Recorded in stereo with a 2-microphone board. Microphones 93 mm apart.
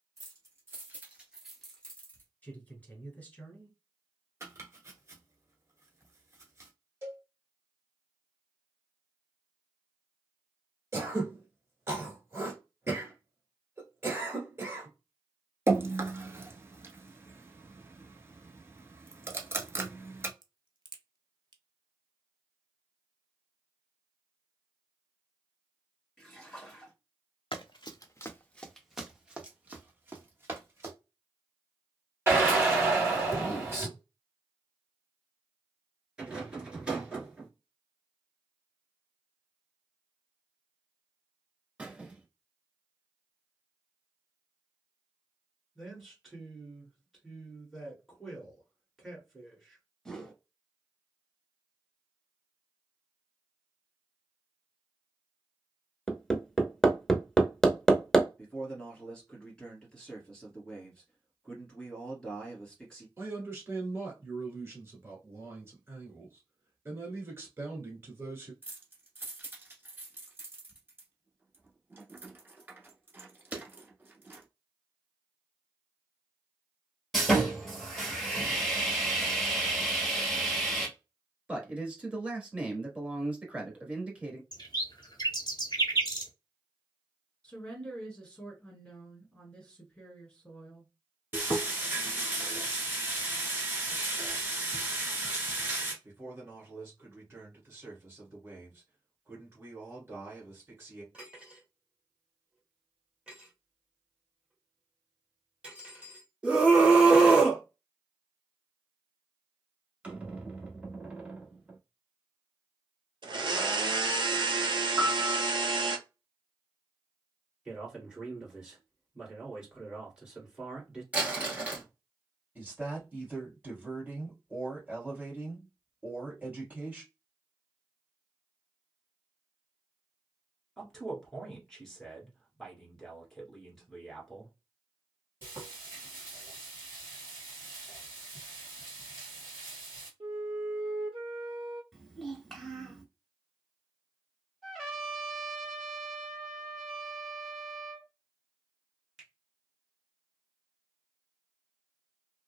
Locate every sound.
0.2 s keys jangling: 35° right (ahead or behind), 1.4 m; by 2.3 s 25° left (ahead or behind), 1.0 m
2.4 s a man speaking: 15° left (ahead or behind), 1.2 m
4.4 s chopping: 30° right (ahead or behind), 1.2 m
7.0 s a cowbell: 25° right (ahead or behind), 2 m
10.9 s throat clearing: 30° right (ahead or behind), 1.2 m
15.7 s dripping: 25° right (ahead or behind), 0.6 m
20.4 s a crack: 55° right (ahead or behind), 0.6 m
26.2 s a splash: centre (ahead or behind), 2 m
27.5 s running footsteps: 65° left (ahead or behind), 0.6 m; by 30.9 s 30° right (ahead or behind), 1.9 m
32.3 s a drill: 25° right (ahead or behind), 2.5 m
36.2 s a rattle: 10° right (ahead or behind), 1.5 m
41.8 s a squeak: 15° right (ahead or behind), 0.9 m
45.8 s a man speaking: centre (ahead or behind), 1.6 m
50.0 s a whoosh: 5° left (ahead or behind), 1.1 m
56.1 s hammering: 5° left (ahead or behind), 0.6 m
58.4 s a man speaking: 10° left (ahead or behind), 2.0 m
63.2 s a man speaking: 25° right (ahead or behind), 1.2 m
68.6 s keys jangling: 20° right (ahead or behind), 0.8 m
73.5 s a clap: 15° right (ahead or behind), 1.3 m
77.1 s sawing: 5° left (ahead or behind), 1.3 m
81.5 s a man speaking: 15° right (ahead or behind), 1.1 m
84.5 s a bird: 50° left (ahead or behind), 0.8 m
87.4 s a woman speaking: 10° left (ahead or behind), 1.5 m
91.3 s frying: 20° right (ahead or behind), 1.3 m
96.0 s a man speaking: 25° right (ahead or behind), 1.7 m
101.1 s cutlery clinking: 10° right (ahead or behind), 1.9 m
106.4 s a scream: 15° right (ahead or behind), 1.4 m
110.0 s a squeak: 15° right (ahead or behind), 0.8 m
113.2 s a blender: 60° right (ahead or behind), 0.6 m
115.0 s a piano: 55° right (ahead or behind), 1.3 m
117.7 s a man speaking: 10° right (ahead or behind), 1.6 m
121.1 s crumpling: 15° right (ahead or behind), 1.5 m
122.5 s a woman speaking: 20° right (ahead or behind), 2 m
130.8 s a man speaking: 5° left (ahead or behind), 1.3 m
135.4 s frying: 30° right (ahead or behind), 2.5 m
140.2 s a flute: 70° right (ahead or behind), 0.8 m
141.9 s a child speaking: centre (ahead or behind), 0.8 m
144.6 s a trumpet: centre (ahead or behind), 1.0 m
149.2 s a finger snap: 5° right (ahead or behind), 1.4 m